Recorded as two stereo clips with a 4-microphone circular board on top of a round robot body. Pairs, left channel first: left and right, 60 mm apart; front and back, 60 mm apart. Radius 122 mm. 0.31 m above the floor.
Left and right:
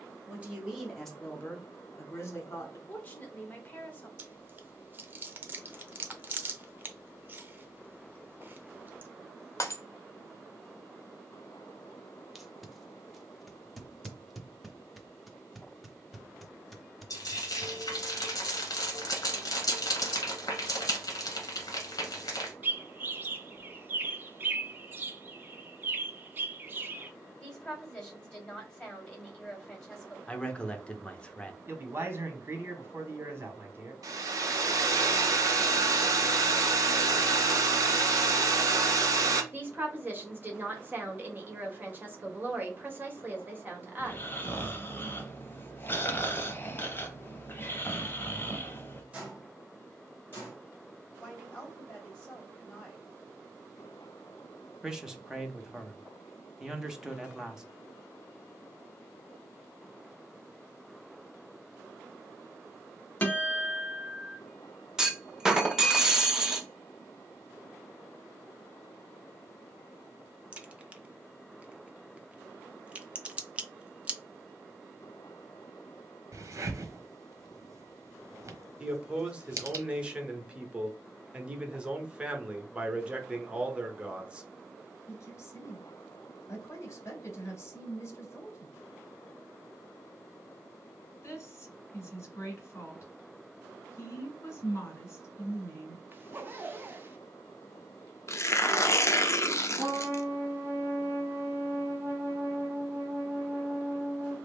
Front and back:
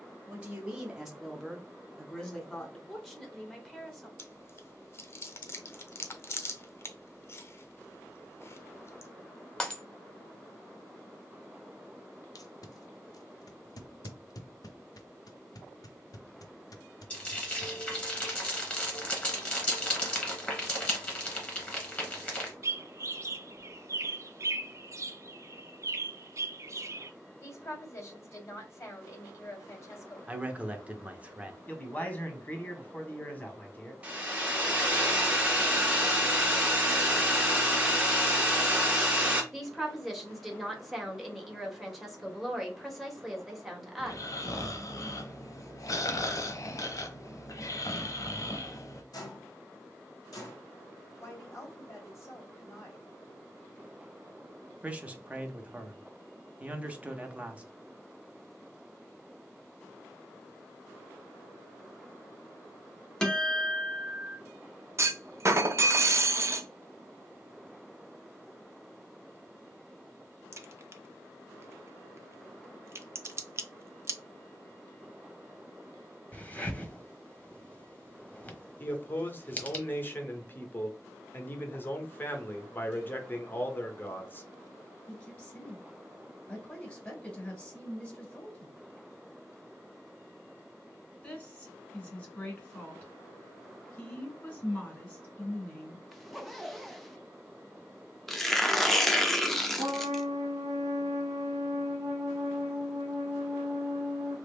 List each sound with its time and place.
0.3 s a woman speaking: 130° right, 1.2 m; by 2.8 s 65° left, 1.9 m
2.9 s a woman speaking: 80° left, 1.3 m
4.2 s chewing: 35° right, 0.8 m
9.6 s breaking glass: 75° left, 1.0 m
12.3 s tape being pulled: straight ahead, 0.7 m
17.1 s frying: 70° left, 1.1 m
22.6 s a bird: 145° right, 0.6 m
27.4 s a woman speaking: 20° left, 2 m
30.3 s a man speaking: 140° left, 0.9 m
31.7 s a man speaking: 55° right, 1.2 m
34.0 s a hair dryer: 110° right, 1.0 m
39.5 s a woman speaking: 95° right, 1.5 m
44.0 s snoring: 35° left, 0.7 m
49.1 s footsteps: 20° right, 0.9 m; by 50.6 s 40° left, 1.4 m
51.2 s a woman speaking: 20° left, 2 m
54.8 s a man speaking: 155° right, 0.8 m
63.2 s a guitar: 70° left, 0.9 m
65.0 s a clunk: 165° right, 0.8 m
70.5 s a crack: 150° right, 0.8 m
76.3 s a crack: 65° right, 0.9 m
78.8 s a man speaking: 30° right, 1.0 m
85.1 s a woman speaking: 65° left, 2 m
91.2 s a woman speaking: 60° left, 2 m
96.1 s a zipper: 85° right, 0.8 m
98.3 s tearing paper: 85° left, 0.7 m
99.8 s a trumpet: 145° right, 0.8 m